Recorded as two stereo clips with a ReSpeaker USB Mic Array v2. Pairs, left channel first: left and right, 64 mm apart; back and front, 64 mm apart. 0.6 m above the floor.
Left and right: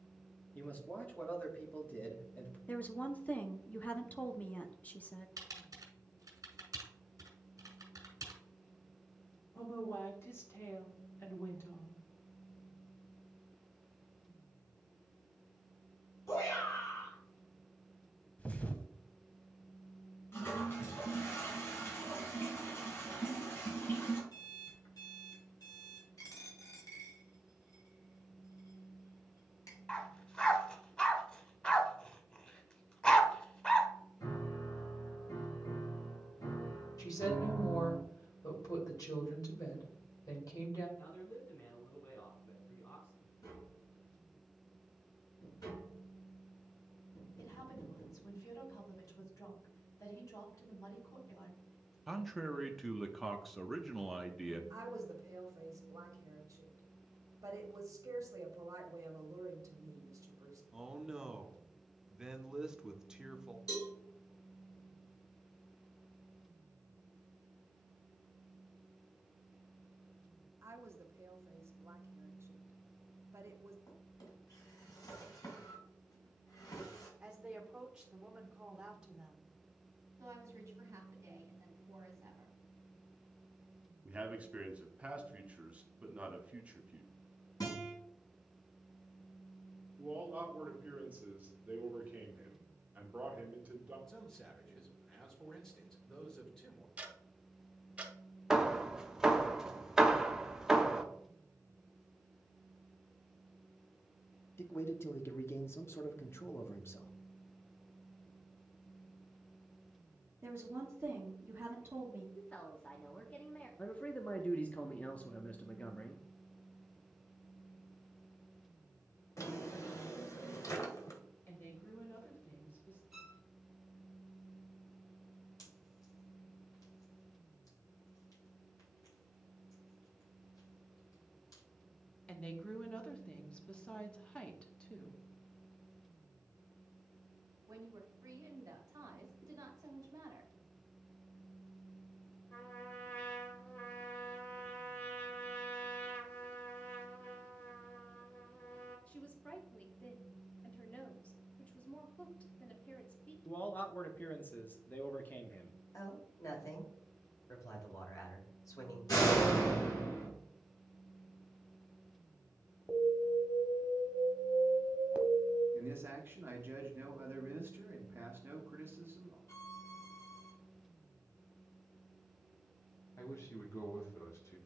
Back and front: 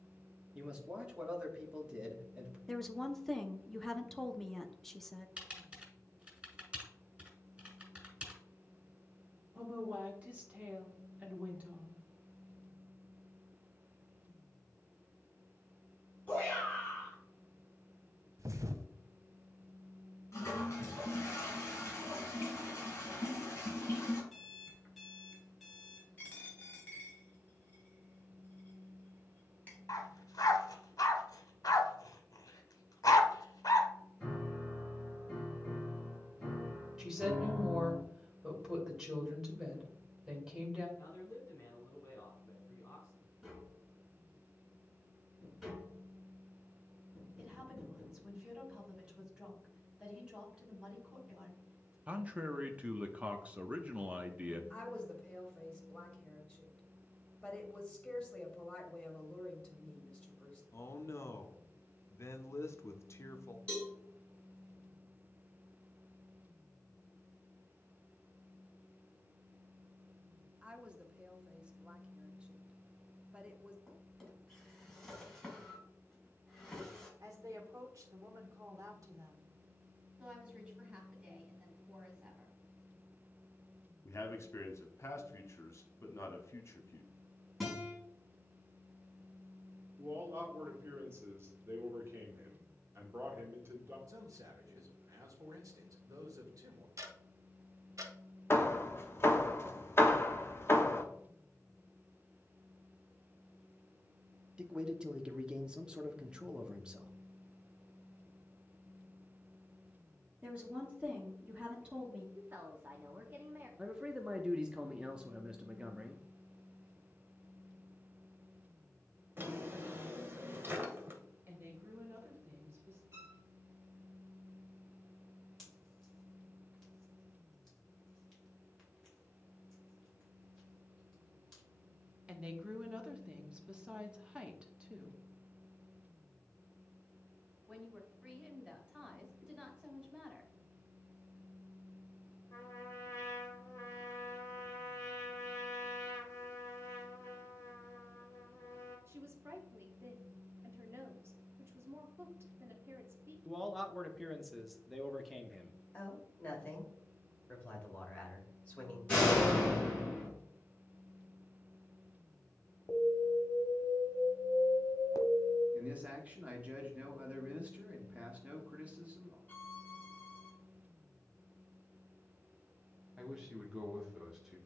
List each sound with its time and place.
0.6 s a man speaking: 55° left, 1.3 m
2.7 s a woman speaking: 100° left, 0.7 m
5.4 s typing on a keyboard: 70° right, 1.5 m
9.6 s a woman speaking: 60° left, 1.7 m
16.3 s a shout: 115° left, 2.5 m
18.4 s a thud: 25° left, 0.7 m
20.3 s a toilet flushing: 135° left, 3 m
24.3 s an alarm clock: 90° left, 1.7 m
26.2 s a dropped coin: 115° left, 1.6 m
29.9 s a dog barking: 160° left, 1.0 m
34.2 s a piano: 100° left, 2.5 m
37.0 s a woman speaking: 80° left, 3 m
41.0 s a man speaking: 135° left, 3 m
43.4 s tapping: 90° left, 3.5 m
47.4 s a woman speaking: 75° left, 3 m
52.1 s a man speaking: straight ahead, 0.6 m
54.7 s a woman speaking: 95° right, 1.3 m
60.7 s a man speaking: 165° right, 0.8 m
63.7 s a cowbell: 105° left, 3 m
70.6 s a woman speaking: 65° right, 0.9 m
73.9 s a drawer: 100° left, 2 m
77.2 s a woman speaking: 15° right, 1.8 m
80.2 s a woman speaking: 70° right, 1.8 m
84.0 s a man speaking: 155° right, 1.0 m
87.6 s a guitar: 90° left, 4 m
90.0 s a man speaking: 30° right, 1.7 m
94.1 s a man speaking: 10° left, 1.7 m
97.0 s ticking: 25° right, 0.9 m
98.5 s hammering: 170° right, 0.7 m
104.6 s a man speaking: 70° left, 0.9 m
110.4 s a woman speaking: 60° right, 1.3 m
112.3 s a woman speaking: 35° left, 0.8 m
113.8 s a man speaking: 55° left, 0.6 m
119.4 s a drawer: 55° left, 1.0 m
121.5 s a woman speaking: 45° left, 2 m
123.1 s a violin: 10° right, 1.7 m
125.6 s a pop: 95° left, 3 m
132.3 s a woman speaking: 40° left, 0.9 m
137.7 s a woman speaking: 80° right, 1.7 m
142.5 s a trumpet: 140° left, 1.6 m
149.1 s a woman speaking: 30° left, 1.1 m
153.4 s a man speaking: 85° left, 0.7 m
155.9 s a man speaking: 115° left, 2.0 m
159.1 s a door slam: 110° left, 4 m
162.9 s an alarm: 160° right, 0.9 m
165.7 s a man speaking: 55° right, 1.2 m
169.5 s a violin: 125° left, 0.8 m
173.2 s a man speaking: 80° left, 1.2 m